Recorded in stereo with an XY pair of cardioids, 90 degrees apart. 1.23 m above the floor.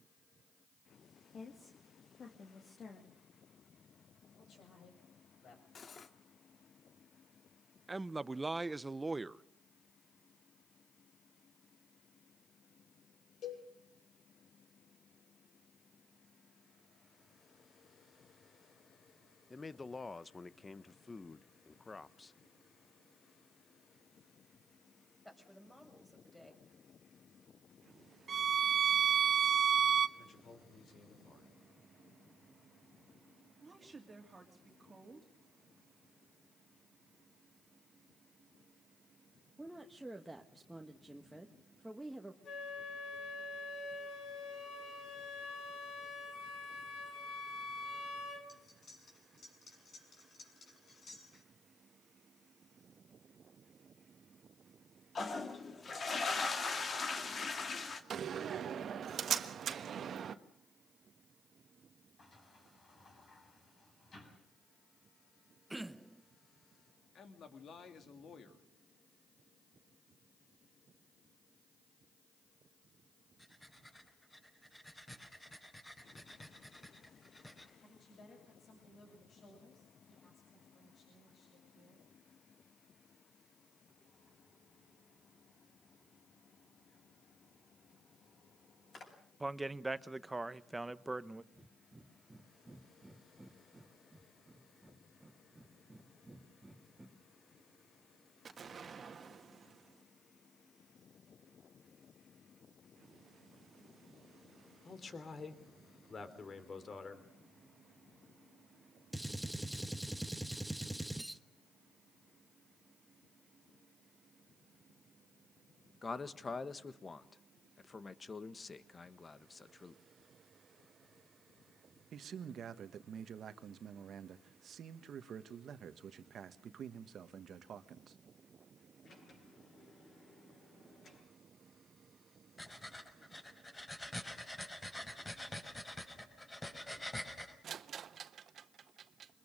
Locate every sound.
1.3 s a woman speaking: 50° left, 2.5 m
4.3 s a man speaking: 70° left, 8.5 m
5.8 s cutlery clinking: 45° left, 1.6 m
7.9 s a man speaking: 25° right, 0.7 m
13.4 s a cowbell: 70° left, 8.5 m
19.5 s a man speaking: 25° left, 0.8 m
25.2 s a woman speaking: 10° left, 5.5 m
28.3 s a violin: 55° right, 0.9 m
30.2 s a man speaking: 65° left, 5.5 m
33.6 s a woman speaking: 30° right, 2.5 m
39.6 s a woman speaking: 10° right, 1.5 m
42.4 s a flute: 70° left, 9 m
48.5 s cutlery clinking: 55° left, 6.5 m
55.1 s a toilet flushing: 40° left, 2.5 m
58.1 s a door slam: 60° right, 1.4 m
62.2 s a sliding door: 45° left, 8.5 m
65.7 s throat clearing: 15° right, 0.9 m
67.2 s a man speaking: 60° left, 3 m
73.4 s breathing: 20° left, 6 m
77.8 s a woman speaking: 60° left, 8 m
83.9 s a splash: 50° left, 8 m
89.4 s a man speaking: 20° right, 1.1 m
91.5 s breathing: 20° right, 2.5 m
98.5 s an explosion: 50° right, 1.9 m
104.8 s a man speaking: 40° left, 3 m
109.1 s a gunshot: 10° right, 1.0 m
116.0 s a man speaking: 30° left, 1.5 m
122.1 s a man speaking: 65° right, 1.4 m
129.0 s a sliding door: 55° left, 8.5 m
132.6 s breathing: 20° left, 5.5 m
137.6 s a rattle: 60° right, 0.7 m